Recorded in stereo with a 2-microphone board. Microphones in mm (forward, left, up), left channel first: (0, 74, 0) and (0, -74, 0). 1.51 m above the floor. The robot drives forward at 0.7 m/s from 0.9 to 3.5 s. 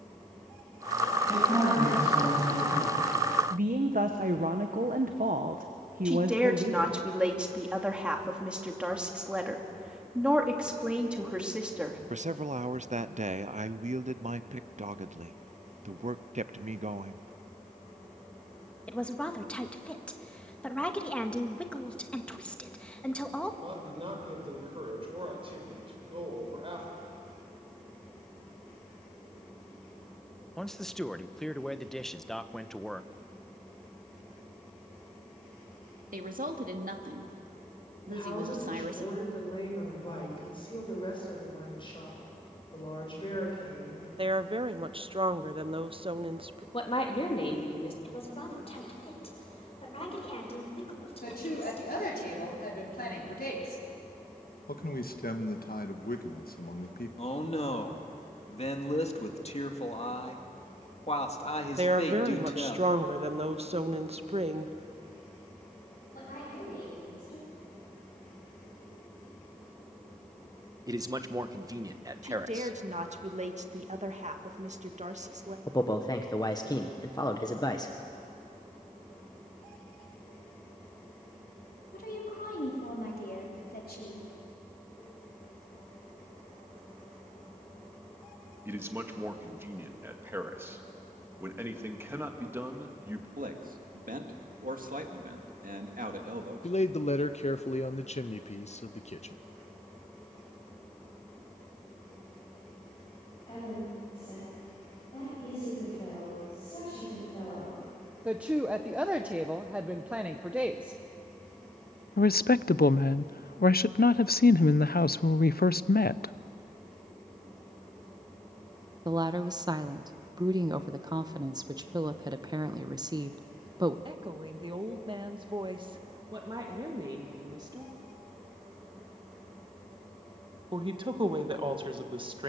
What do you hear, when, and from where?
1.3 s a woman speaking: 15° right (ahead or behind), 8.5 m
3.5 s a woman speaking: 60° right (ahead or behind), 1.0 m
6.0 s a woman speaking: 10° right (ahead or behind), 2.5 m
12.1 s a man speaking: 50° right (ahead or behind), 0.6 m
18.9 s a woman speaking: 5° left (ahead or behind), 1.6 m
23.6 s a man speaking: 35° right (ahead or behind), 5.5 m
30.6 s a man speaking: centre (ahead or behind), 0.9 m
36.1 s a woman speaking: 65° right (ahead or behind), 2 m
38.1 s a woman speaking: 30° left (ahead or behind), 7 m
44.2 s a woman speaking: 35° right (ahead or behind), 0.9 m
46.7 s a woman speaking: 35° left (ahead or behind), 3 m
48.0 s a woman speaking: 40° left (ahead or behind), 6 m
51.2 s a woman speaking: 80° left, 4.5 m
54.7 s a man speaking: 75° left (ahead or behind), 1.5 m
57.2 s a man speaking: 45° left (ahead or behind), 2 m
61.8 s a woman speaking: 40° right (ahead or behind), 1.4 m
66.1 s a woman speaking: 60° left (ahead or behind), 9.5 m
70.9 s a man speaking: 25° right (ahead or behind), 1.2 m
72.2 s a woman speaking: 50° right (ahead or behind), 1.9 m
75.7 s a man speaking: 25° left (ahead or behind), 1.2 m
81.9 s a woman speaking: 75° left (ahead or behind), 4 m
88.7 s a man speaking: 15° right (ahead or behind), 2.0 m
93.4 s a man speaking: 60° right (ahead or behind), 2 m
96.6 s a man speaking: 45° left (ahead or behind), 0.7 m
103.5 s a woman speaking: 35° left (ahead or behind), 9.5 m
108.2 s a woman speaking: 10° right (ahead or behind), 0.8 m
112.2 s a woman speaking: 80° left, 0.5 m
119.0 s a woman speaking: 25° right (ahead or behind), 0.8 m
124.0 s a woman speaking: 30° right (ahead or behind), 1.6 m
126.3 s a woman speaking: 25° right (ahead or behind), 1.8 m
130.7 s a woman speaking: 35° right (ahead or behind), 1.7 m